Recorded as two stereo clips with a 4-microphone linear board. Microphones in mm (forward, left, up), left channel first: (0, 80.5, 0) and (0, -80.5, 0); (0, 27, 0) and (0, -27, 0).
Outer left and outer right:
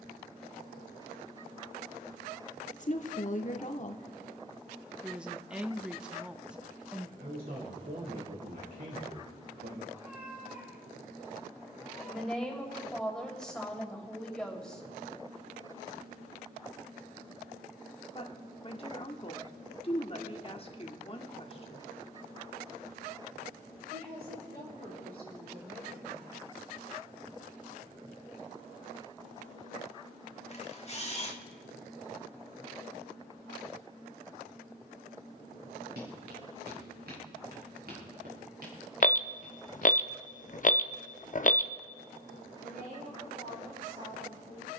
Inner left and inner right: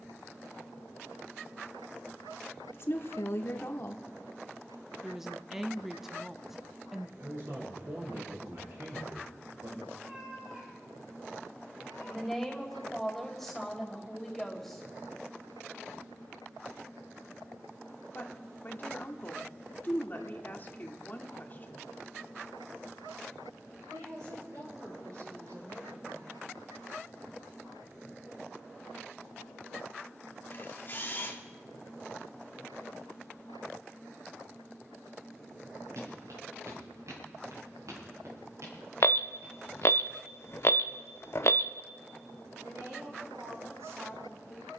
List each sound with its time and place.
2.7 s a woman speaking: 50° left (ahead or behind), 1.3 m
5.0 s a woman speaking: 5° right (ahead or behind), 0.7 m
7.2 s a man speaking: 65° right (ahead or behind), 3 m
9.9 s a cat meowing: 15° right (ahead or behind), 8 m
12.1 s a woman speaking: 5° left (ahead or behind), 3 m
18.1 s a woman speaking: 35° left (ahead or behind), 1.4 m
23.9 s a woman speaking: 80° right, 8 m
30.5 s a camera shutter: 40° left (ahead or behind), 1.5 m
36.0 s running footsteps: 75° right (ahead or behind), 5.5 m; by 39.9 s 65° right (ahead or behind), 7.5 m
39.0 s an alarm: 55° left (ahead or behind), 0.6 m
42.5 s a woman speaking: 65° right (ahead or behind), 6.5 m